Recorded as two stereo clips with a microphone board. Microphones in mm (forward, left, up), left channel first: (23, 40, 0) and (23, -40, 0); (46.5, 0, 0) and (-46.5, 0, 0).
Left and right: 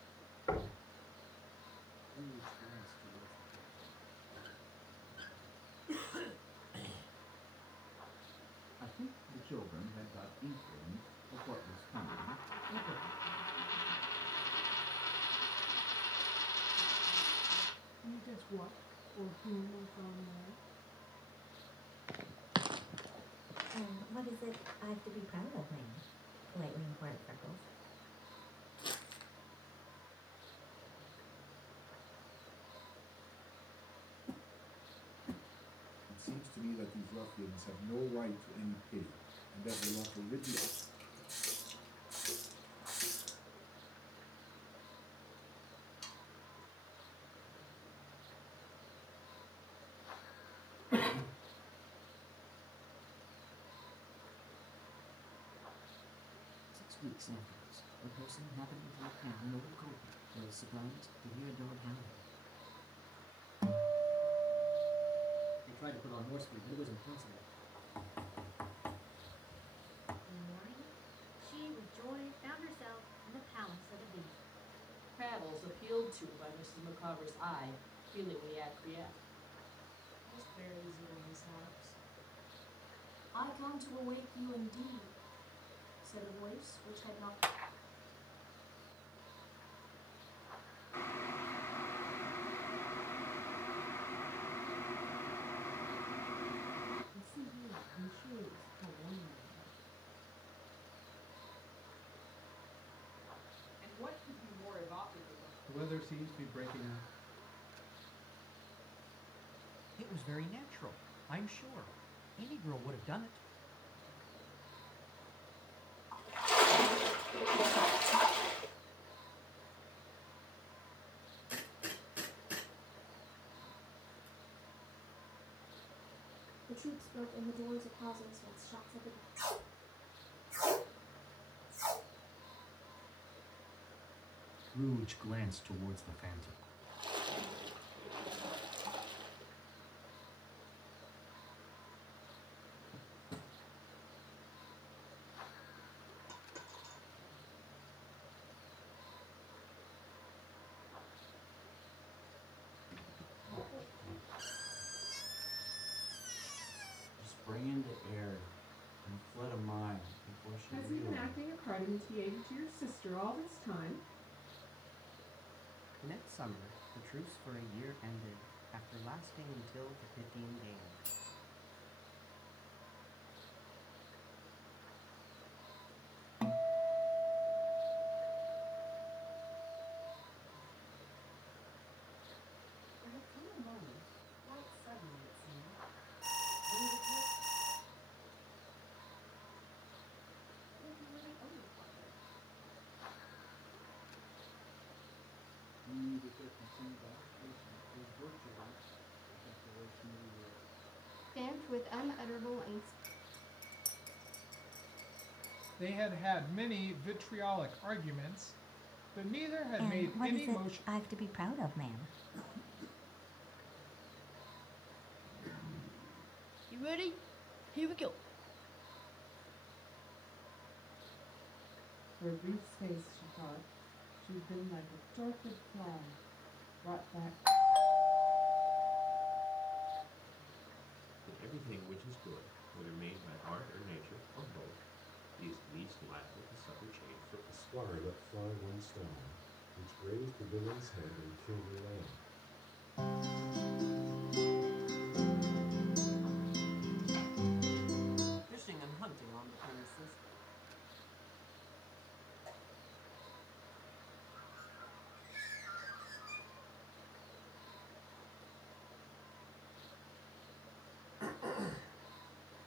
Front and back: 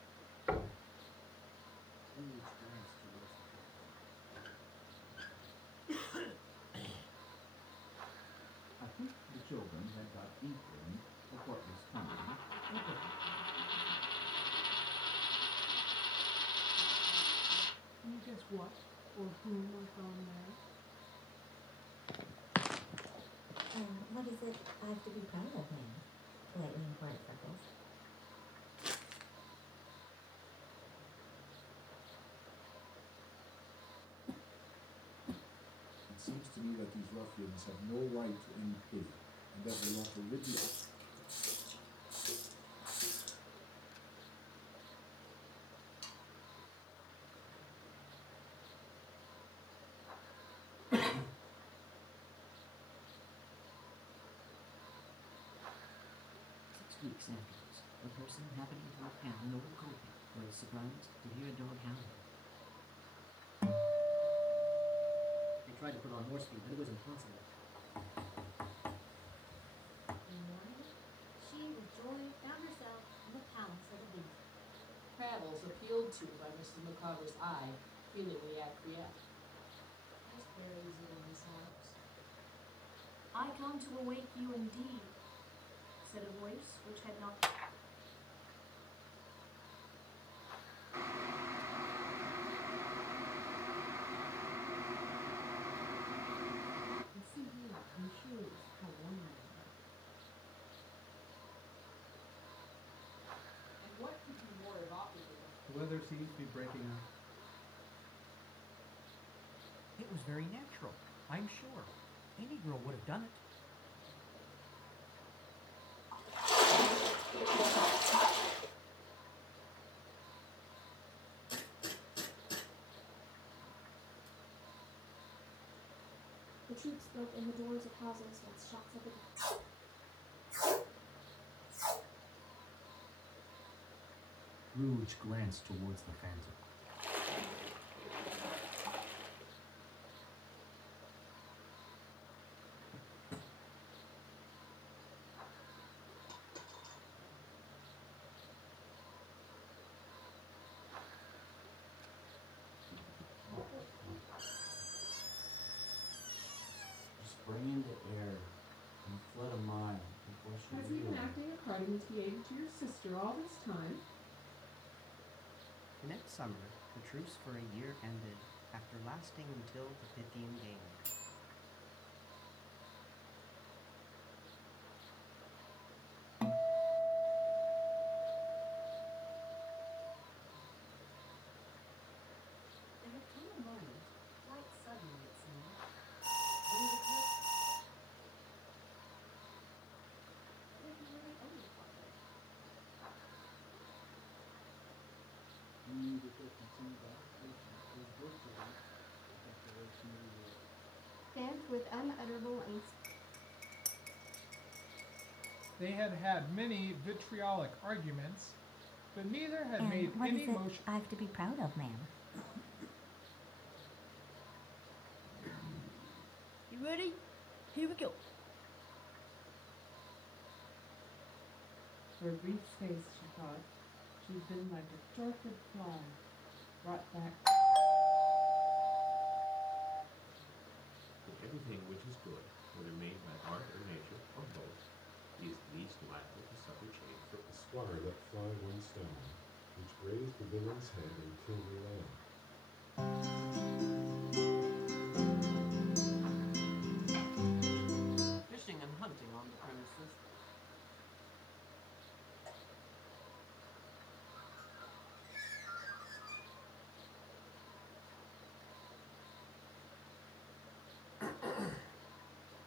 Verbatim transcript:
I think the children had got inkling of what was coming. Can you guess what or who was on there? Um, what is it I have to be proud of, ma'am? Politely inquired Freckles. It seems to me that these ruffians have no right to any pity, and that they want to rid you. Weeks afterwards, a person happening to look down an old coping was surprised to hear a dog howling. They tried to put on more speed, but it was impossible. In the morning, she, with joy, found herself in the palace of the beast. Traddles, appealed to by Missus Micawber's eye, feelingly acquiesced. There's berries in this house. I come to awake you indeed, said a voice which had not. And see here, and choose for one man. And what could be more evocative? The weather seems to be breaking up. It was very natural, I'm sure. Any girl would have done it. The troops broke in the doors of houses with shots of the gun. Rouge glanced towards the phantom. Sprang into air and fled a mile before she Has he been acting a part imitated to your sister all this time? The next summer, the truce for a year ended, after lasting until the Pythian Games. There had come a moment, quite suddenly it seemed, when the The stamped with unutterable angst. They had had many vitriolic arguments, but neither had and made what any is it motion. I have to be proud of, ma'am. You ready? Here we go. For a brief space, she thought, she'd been like a torpid fly, brought back. But everything which is good, whether made by art or nature, or both, is least liable to suffer change. For the squire let fly one stone, which grazed the villain's head and killed the lamb. Fishing and hunting on the premises.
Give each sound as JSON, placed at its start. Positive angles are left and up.
{"t": 0.5, "sound": "knocking", "azimuth_deg": 110, "distance_m": 2.5}
{"t": 2.1, "sound": "a man speaking", "azimuth_deg": -65, "distance_m": 6.5}
{"t": 4.3, "sound": "a squeak", "azimuth_deg": -80, "distance_m": 1.6}
{"t": 5.9, "sound": "a cough", "azimuth_deg": -65, "distance_m": 1.3}
{"t": 8.8, "sound": "a man speaking", "azimuth_deg": -30, "distance_m": 2.0}
{"t": 11.9, "sound": "a dropped coin", "azimuth_deg": 40, "distance_m": 1.1}
{"t": 18.0, "sound": "a woman speaking", "azimuth_deg": 90, "distance_m": 1.5}
{"t": 22.1, "sound": "footsteps", "azimuth_deg": -30, "distance_m": 0.8}
{"t": 23.7, "sound": "a woman speaking", "azimuth_deg": -20, "distance_m": 5.5}
{"t": 28.8, "sound": "crumpling", "azimuth_deg": 100, "distance_m": 1.1}
{"t": 34.3, "sound": "a whoosh", "azimuth_deg": -145, "distance_m": 1.7}
{"t": 36.1, "sound": "a man speaking", "azimuth_deg": 25, "distance_m": 2.5}
{"t": 39.7, "sound": "a running tap", "azimuth_deg": 0, "distance_m": 2.5}
{"t": 46.0, "sound": "sawing", "azimuth_deg": 5, "distance_m": 3.0}
{"t": 50.9, "sound": "a cough", "azimuth_deg": 110, "distance_m": 1.4}
{"t": 56.7, "sound": "a man speaking", "azimuth_deg": -110, "distance_m": 1.8}
{"t": 63.6, "sound": "a guitar", "azimuth_deg": -120, "distance_m": 0.7}
{"t": 65.7, "sound": "a man speaking", "azimuth_deg": 120, "distance_m": 2.5}
{"t": 67.8, "sound": "knocking", "azimuth_deg": 45, "distance_m": 1.2}
{"t": 70.3, "sound": "a woman speaking", "azimuth_deg": -15, "distance_m": 3.0}
{"t": 75.2, "sound": "a woman speaking", "azimuth_deg": -145, "distance_m": 3.0}
{"t": 80.2, "sound": "a woman speaking", "azimuth_deg": 0, "distance_m": 6.0}
{"t": 83.3, "sound": "a woman speaking", "azimuth_deg": 110, "distance_m": 3.0}
{"t": 87.4, "sound": "a clap", "azimuth_deg": -100, "distance_m": 1.0}
{"t": 90.9, "sound": "boiling", "azimuth_deg": 135, "distance_m": 0.9}
{"t": 97.1, "sound": "a woman speaking", "azimuth_deg": -65, "distance_m": 2.0}
{"t": 103.8, "sound": "a woman speaking", "azimuth_deg": -5, "distance_m": 3.0}
{"t": 105.7, "sound": "a man speaking", "azimuth_deg": 20, "distance_m": 1.4}
{"t": 110.0, "sound": "a man speaking", "azimuth_deg": 35, "distance_m": 1.1}
{"t": 116.1, "sound": "a splash", "azimuth_deg": 15, "distance_m": 3.5}
{"t": 121.5, "sound": "a gunshot", "azimuth_deg": -20, "distance_m": 4.5}
{"t": 126.7, "sound": "a woman speaking", "azimuth_deg": -140, "distance_m": 4.0}
{"t": 129.4, "sound": "tape being pulled", "azimuth_deg": -140, "distance_m": 2.5}
{"t": 134.7, "sound": "a man speaking", "azimuth_deg": -170, "distance_m": 1.8}
{"t": 136.6, "sound": "a splash", "azimuth_deg": -110, "distance_m": 1.0}
{"t": 142.9, "sound": "a drawer", "azimuth_deg": 65, "distance_m": 2.0}
{"t": 146.3, "sound": "a dropped coin", "azimuth_deg": -35, "distance_m": 5.5}
{"t": 152.9, "sound": "a squeak", "azimuth_deg": 180, "distance_m": 1.1}
{"t": 157.2, "sound": "a man speaking", "azimuth_deg": -10, "distance_m": 5.5}
{"t": 160.7, "sound": "a woman speaking", "azimuth_deg": 30, "distance_m": 2.5}
{"t": 166.0, "sound": "a man speaking", "azimuth_deg": -85, "distance_m": 1.3}
{"t": 171.0, "sound": "a bell", "azimuth_deg": -120, "distance_m": 4.5}
{"t": 176.4, "sound": "a guitar", "azimuth_deg": -130, "distance_m": 0.9}
{"t": 183.0, "sound": "a woman speaking", "azimuth_deg": -95, "distance_m": 4.0}
{"t": 186.2, "sound": "an alarm", "azimuth_deg": 5, "distance_m": 6.0}
{"t": 190.7, "sound": "a woman speaking", "azimuth_deg": -55, "distance_m": 6.0}
{"t": 195.8, "sound": "a man speaking", "azimuth_deg": -5, "distance_m": 2.5}
{"t": 201.3, "sound": "a woman speaking", "azimuth_deg": 10, "distance_m": 1.4}
{"t": 203.0, "sound": "cutlery clinking", "azimuth_deg": 85, "distance_m": 2.0}
{"t": 205.8, "sound": "a woman speaking", "azimuth_deg": -150, "distance_m": 1.0}
{"t": 209.8, "sound": "a woman speaking", "azimuth_deg": -145, "distance_m": 1.0}
{"t": 212.3, "sound": "a cough", "azimuth_deg": -65, "distance_m": 6.5}
{"t": 216.7, "sound": "a child speaking", "azimuth_deg": -30, "distance_m": 0.6}
{"t": 222.2, "sound": "a woman speaking", "azimuth_deg": 65, "distance_m": 1.7}
{"t": 227.4, "sound": "a doorbell", "azimuth_deg": -75, "distance_m": 1.5}
{"t": 231.3, "sound": "a man speaking", "azimuth_deg": -130, "distance_m": 1.7}
{"t": 237.5, "sound": "a man speaking", "azimuth_deg": -50, "distance_m": 6.0}
{"t": 243.0, "sound": "a guitar", "azimuth_deg": 65, "distance_m": 2.5}
{"t": 248.5, "sound": "a woman speaking", "azimuth_deg": -65, "distance_m": 1.4}
{"t": 252.4, "sound": "dripping", "azimuth_deg": -60, "distance_m": 6.0}
{"t": 254.3, "sound": "a bird", "azimuth_deg": -135, "distance_m": 4.0}
{"t": 261.2, "sound": "throat clearing", "azimuth_deg": -70, "distance_m": 4.0}